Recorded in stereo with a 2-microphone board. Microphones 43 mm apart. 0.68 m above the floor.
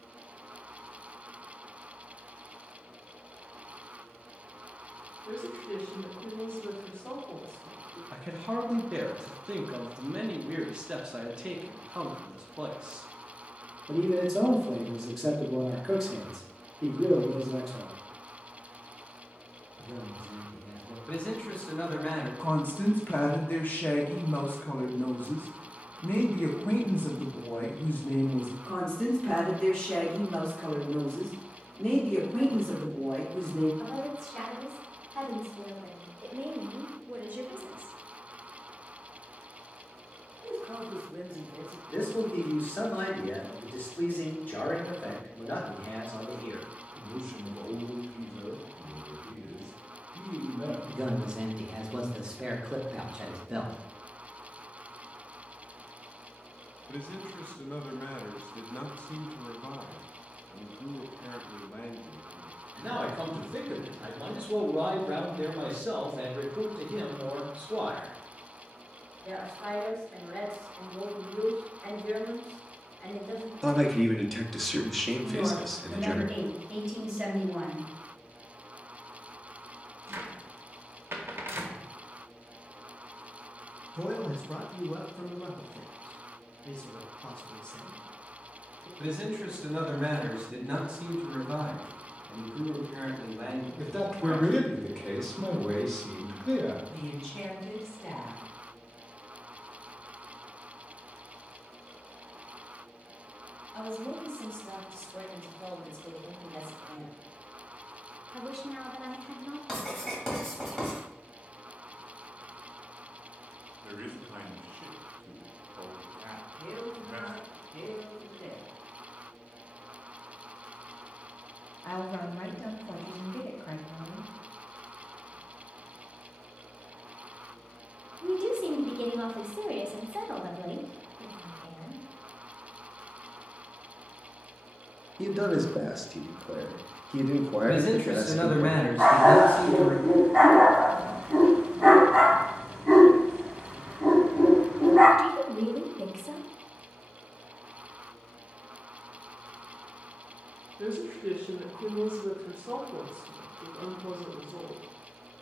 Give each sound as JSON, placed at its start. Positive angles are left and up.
{"t": 5.2, "sound": "a woman speaking", "side_deg": 30, "distance_m": 1.4}
{"t": 8.1, "sound": "a man speaking", "side_deg": -25, "distance_m": 0.5}
{"t": 13.9, "sound": "a man speaking", "side_deg": 0, "distance_m": 0.8}
{"t": 19.8, "sound": "a man speaking", "side_deg": 45, "distance_m": 1.7}
{"t": 21.1, "sound": "a man speaking", "side_deg": 35, "distance_m": 0.9}
{"t": 22.4, "sound": "a woman speaking", "side_deg": 45, "distance_m": 0.8}
{"t": 28.6, "sound": "a woman speaking", "side_deg": 20, "distance_m": 1.7}
{"t": 33.8, "sound": "a woman speaking", "side_deg": 0, "distance_m": 1.6}
{"t": 36.2, "sound": "a woman speaking", "side_deg": -40, "distance_m": 0.7}
{"t": 40.4, "sound": "a man speaking", "side_deg": -40, "distance_m": 0.8}
{"t": 41.9, "sound": "a man speaking", "side_deg": 45, "distance_m": 1.3}
{"t": 47.0, "sound": "a man speaking", "side_deg": -25, "distance_m": 1.6}
{"t": 50.9, "sound": "a man speaking", "side_deg": -20, "distance_m": 0.7}
{"t": 56.9, "sound": "a man speaking", "side_deg": 35, "distance_m": 0.5}
{"t": 62.8, "sound": "a man speaking", "side_deg": -25, "distance_m": 1.1}
{"t": 69.2, "sound": "a woman speaking", "side_deg": 20, "distance_m": 2.5}
{"t": 73.6, "sound": "a man speaking", "side_deg": 5, "distance_m": 0.6}
{"t": 75.2, "sound": "a woman speaking", "side_deg": -20, "distance_m": 1.4}
{"t": 80.1, "sound": "a cupboard door", "side_deg": -65, "distance_m": 0.6}
{"t": 83.9, "sound": "a man speaking", "side_deg": 25, "distance_m": 0.5}
{"t": 89.0, "sound": "a man speaking", "side_deg": -25, "distance_m": 1.5}
{"t": 93.8, "sound": "a man speaking", "side_deg": 10, "distance_m": 1.0}
{"t": 96.9, "sound": "a woman speaking", "side_deg": 0, "distance_m": 2.0}
{"t": 103.7, "sound": "a woman speaking", "side_deg": 30, "distance_m": 1.2}
{"t": 108.3, "sound": "a woman speaking", "side_deg": 5, "distance_m": 0.6}
{"t": 109.7, "sound": "writing", "side_deg": 5, "distance_m": 1.7}
{"t": 113.8, "sound": "a man speaking", "side_deg": -45, "distance_m": 0.7}
{"t": 116.6, "sound": "a man speaking", "side_deg": 25, "distance_m": 1.7}
{"t": 121.8, "sound": "a woman speaking", "side_deg": 45, "distance_m": 0.8}
{"t": 128.2, "sound": "a woman speaking", "side_deg": -25, "distance_m": 0.8}
{"t": 135.2, "sound": "a man speaking", "side_deg": -5, "distance_m": 0.5}
{"t": 137.7, "sound": "a man speaking", "side_deg": 40, "distance_m": 0.6}
{"t": 139.0, "sound": "a dog barking", "side_deg": -5, "distance_m": 1.7}
{"t": 145.2, "sound": "a woman speaking", "side_deg": -5, "distance_m": 0.6}
{"t": 150.8, "sound": "a woman speaking", "side_deg": -35, "distance_m": 0.6}